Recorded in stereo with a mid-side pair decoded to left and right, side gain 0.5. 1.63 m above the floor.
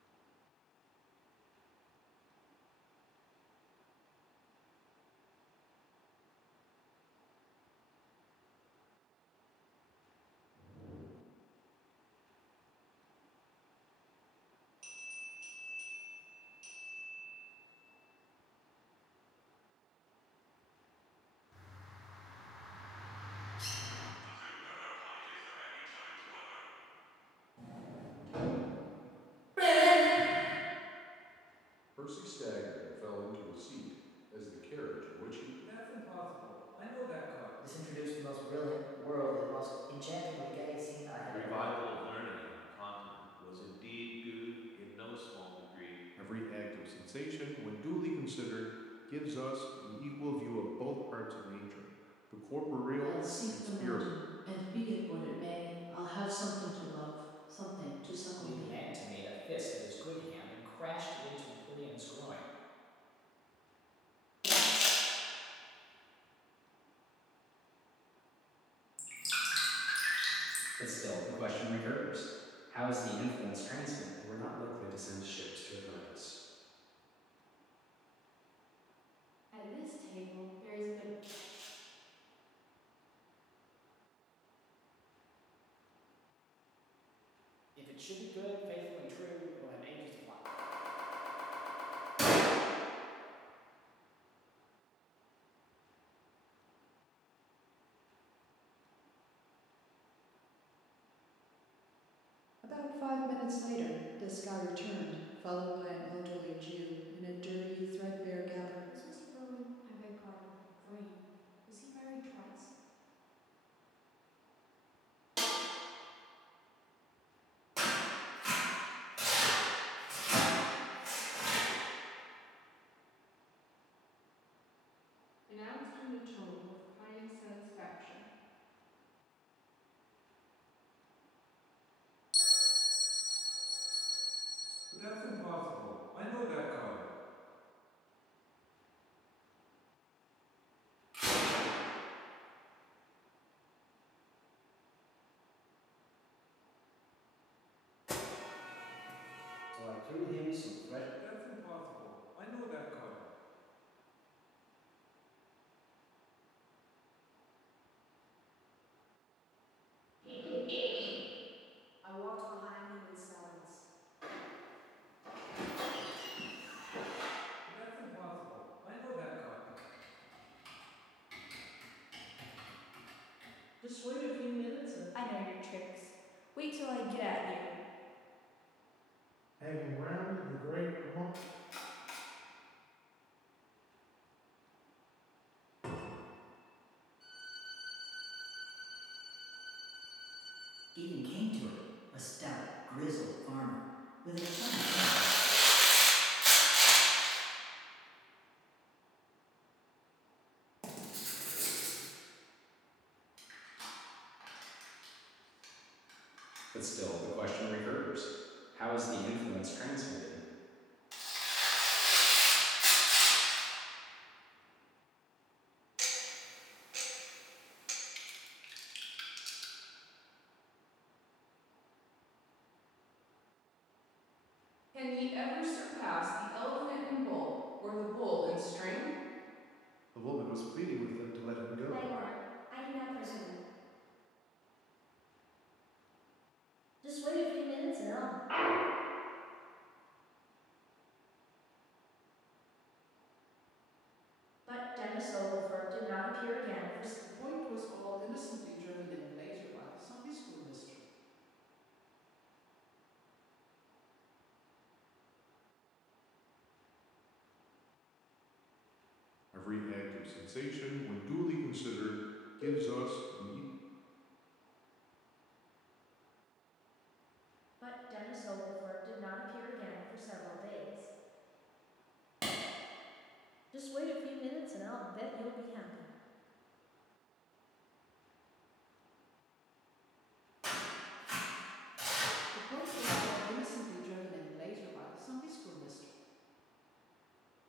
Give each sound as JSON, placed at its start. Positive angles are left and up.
{"t": 10.6, "sound": "a whoosh", "azimuth_deg": -60, "distance_m": 1.3}
{"t": 14.8, "sound": "a bell", "azimuth_deg": -55, "distance_m": 1.3}
{"t": 21.5, "sound": "a bird", "azimuth_deg": 20, "distance_m": 0.7}
{"t": 24.2, "sound": "whispering", "azimuth_deg": -50, "distance_m": 1.6}
{"t": 27.6, "sound": "a sliding door", "azimuth_deg": -60, "distance_m": 1.5}
{"t": 29.6, "sound": "singing", "azimuth_deg": -65, "distance_m": 1.2}
{"t": 32.0, "sound": "a man speaking", "azimuth_deg": 5, "distance_m": 1.0}
{"t": 35.6, "sound": "a man speaking", "azimuth_deg": -45, "distance_m": 1.8}
{"t": 37.6, "sound": "a man speaking", "azimuth_deg": -15, "distance_m": 1.5}
{"t": 41.3, "sound": "a man speaking", "azimuth_deg": 40, "distance_m": 0.6}
{"t": 46.2, "sound": "a man speaking", "azimuth_deg": -5, "distance_m": 0.5}
{"t": 53.0, "sound": "a woman speaking", "azimuth_deg": -25, "distance_m": 1.9}
{"t": 58.4, "sound": "a man speaking", "azimuth_deg": -5, "distance_m": 1.3}
{"t": 64.4, "sound": "crumpling", "azimuth_deg": 50, "distance_m": 0.5}
{"t": 69.0, "sound": "dripping", "azimuth_deg": 15, "distance_m": 1.1}
{"t": 70.8, "sound": "a man speaking", "azimuth_deg": -35, "distance_m": 1.9}
{"t": 74.2, "sound": "a man speaking", "azimuth_deg": -35, "distance_m": 1.1}
{"t": 79.5, "sound": "a woman speaking", "azimuth_deg": -45, "distance_m": 1.4}
{"t": 81.2, "sound": "crumpling", "azimuth_deg": -15, "distance_m": 1.6}
{"t": 87.8, "sound": "a man speaking", "azimuth_deg": -55, "distance_m": 0.7}
{"t": 90.5, "sound": "chopping", "azimuth_deg": 70, "distance_m": 0.7}
{"t": 92.2, "sound": "a gunshot", "azimuth_deg": -15, "distance_m": 0.8}
{"t": 102.6, "sound": "a woman speaking", "azimuth_deg": -55, "distance_m": 0.7}
{"t": 108.9, "sound": "a woman speaking", "azimuth_deg": -45, "distance_m": 1.3}
{"t": 115.4, "sound": "a snare drum", "azimuth_deg": -25, "distance_m": 1.1}
{"t": 117.8, "sound": "tearing paper", "azimuth_deg": -30, "distance_m": 1.8}
{"t": 125.5, "sound": "a woman speaking", "azimuth_deg": 65, "distance_m": 0.7}
{"t": 132.3, "sound": "a bell", "azimuth_deg": 30, "distance_m": 0.7}
{"t": 134.9, "sound": "a man speaking", "azimuth_deg": -65, "distance_m": 1.6}
{"t": 141.1, "sound": "a gunshot", "azimuth_deg": -25, "distance_m": 1.6}
{"t": 148.1, "sound": "an alarm", "azimuth_deg": 20, "distance_m": 0.5}
{"t": 149.7, "sound": "a man speaking", "azimuth_deg": -25, "distance_m": 1.9}
{"t": 151.1, "sound": "a man speaking", "azimuth_deg": 70, "distance_m": 0.6}
{"t": 160.2, "sound": "a squeak", "azimuth_deg": -40, "distance_m": 1.9}
{"t": 162.0, "sound": "a woman speaking", "azimuth_deg": -15, "distance_m": 1.4}
{"t": 164.2, "sound": "a squeak", "azimuth_deg": -35, "distance_m": 1.9}
{"t": 167.7, "sound": "a man speaking", "azimuth_deg": 5, "distance_m": 1.1}
{"t": 169.7, "sound": "typing on a keyboard", "azimuth_deg": -25, "distance_m": 1.5}
{"t": 173.8, "sound": "a woman speaking", "azimuth_deg": -45, "distance_m": 1.3}
{"t": 175.2, "sound": "a woman speaking", "azimuth_deg": 60, "distance_m": 0.5}
{"t": 179.6, "sound": "a man speaking", "azimuth_deg": -60, "distance_m": 1.6}
{"t": 181.3, "sound": "chopping", "azimuth_deg": 50, "distance_m": 0.6}
{"t": 185.8, "sound": "a cupboard door", "azimuth_deg": -5, "distance_m": 0.8}
{"t": 187.2, "sound": "a violin", "azimuth_deg": 5, "distance_m": 0.9}
{"t": 190.9, "sound": "a man speaking", "azimuth_deg": -40, "distance_m": 1.3}
{"t": 194.4, "sound": "tearing paper", "azimuth_deg": -20, "distance_m": 0.5}
{"t": 200.8, "sound": "writing", "azimuth_deg": -45, "distance_m": 0.7}
{"t": 203.4, "sound": "crushing", "azimuth_deg": -50, "distance_m": 1.2}
{"t": 206.7, "sound": "a man speaking", "azimuth_deg": -35, "distance_m": 1.0}
{"t": 211.1, "sound": "tearing paper", "azimuth_deg": 0, "distance_m": 0.9}
{"t": 216.0, "sound": "ticking", "azimuth_deg": -60, "distance_m": 0.5}
{"t": 218.0, "sound": "a crack", "azimuth_deg": -10, "distance_m": 0.5}
{"t": 224.9, "sound": "a woman speaking", "azimuth_deg": -65, "distance_m": 1.1}
{"t": 230.2, "sound": "a man speaking", "azimuth_deg": -60, "distance_m": 0.6}
{"t": 231.9, "sound": "a woman speaking", "azimuth_deg": -55, "distance_m": 1.3}
{"t": 237.0, "sound": "a woman speaking", "azimuth_deg": -60, "distance_m": 1.6}
{"t": 238.5, "sound": "a clunk", "azimuth_deg": -30, "distance_m": 1.2}
{"t": 244.7, "sound": "a woman speaking", "azimuth_deg": -25, "distance_m": 1.7}
{"t": 247.2, "sound": "a woman speaking", "azimuth_deg": -45, "distance_m": 1.1}
{"t": 259.5, "sound": "a man speaking", "azimuth_deg": 25, "distance_m": 0.7}
{"t": 262.6, "sound": "a cowbell", "azimuth_deg": 65, "distance_m": 0.9}
{"t": 267.8, "sound": "a woman speaking", "azimuth_deg": 5, "distance_m": 0.6}
{"t": 272.4, "sound": "a clap", "azimuth_deg": -40, "distance_m": 1.0}
{"t": 273.7, "sound": "a woman speaking", "azimuth_deg": 15, "distance_m": 0.6}
{"t": 280.6, "sound": "tearing paper", "azimuth_deg": -45, "distance_m": 1.9}
{"t": 282.6, "sound": "a woman speaking", "azimuth_deg": -20, "distance_m": 0.6}